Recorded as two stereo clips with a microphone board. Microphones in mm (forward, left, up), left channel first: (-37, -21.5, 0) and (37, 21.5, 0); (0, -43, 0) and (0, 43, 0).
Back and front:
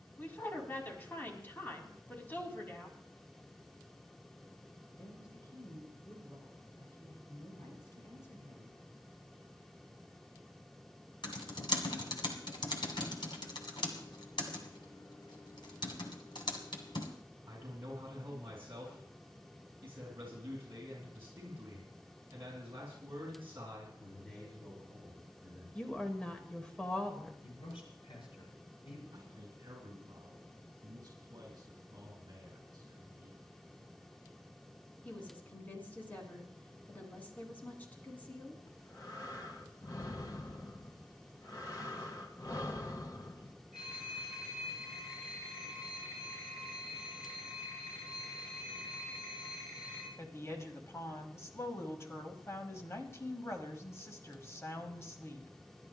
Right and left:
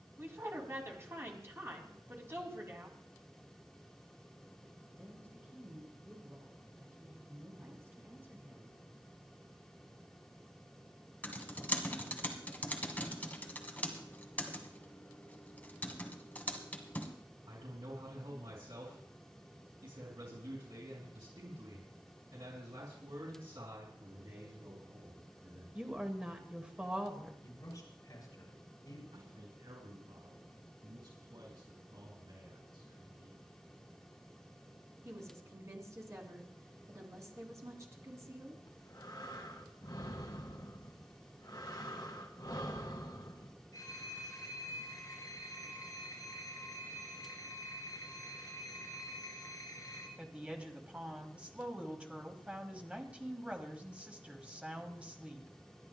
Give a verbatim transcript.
We've had a rather trying time, but it's over now. Then he did rise and with no ice to answer him. I don't know how to help myself, he said resolutely and distinctly, and at his last word he sighed. When the days grow cold and the You are not your father. He rushed past her, eight in a terribly foul. He missed twice the tall man's company. He was as convinced as ever that unless there was much to conceal, At the edge of the pond, the slow little turtle found his nineteen brothers and sisters sound asleep.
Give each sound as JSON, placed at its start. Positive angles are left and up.
{"t": 0.2, "sound": "a woman speaking", "azimuth_deg": 145, "distance_m": 2.5}
{"t": 4.9, "sound": "a woman speaking", "azimuth_deg": 155, "distance_m": 6.5}
{"t": 11.2, "sound": "typing on a keyboard", "azimuth_deg": -160, "distance_m": 1.8}
{"t": 17.5, "sound": "a man speaking", "azimuth_deg": 95, "distance_m": 4.5}
{"t": 24.0, "sound": "a man speaking", "azimuth_deg": 130, "distance_m": 3.0}
{"t": 25.8, "sound": "a woman speaking", "azimuth_deg": 145, "distance_m": 1.3}
{"t": 27.4, "sound": "a man speaking", "azimuth_deg": -140, "distance_m": 5.5}
{"t": 29.1, "sound": "a man speaking", "azimuth_deg": 65, "distance_m": 3.5}
{"t": 35.0, "sound": "a woman speaking", "azimuth_deg": 140, "distance_m": 3.0}
{"t": 38.7, "sound": "breathing", "azimuth_deg": -115, "distance_m": 1.5}
{"t": 43.7, "sound": "a phone ringing", "azimuth_deg": -135, "distance_m": 4.0}
{"t": 50.2, "sound": "a woman speaking", "azimuth_deg": 160, "distance_m": 2.0}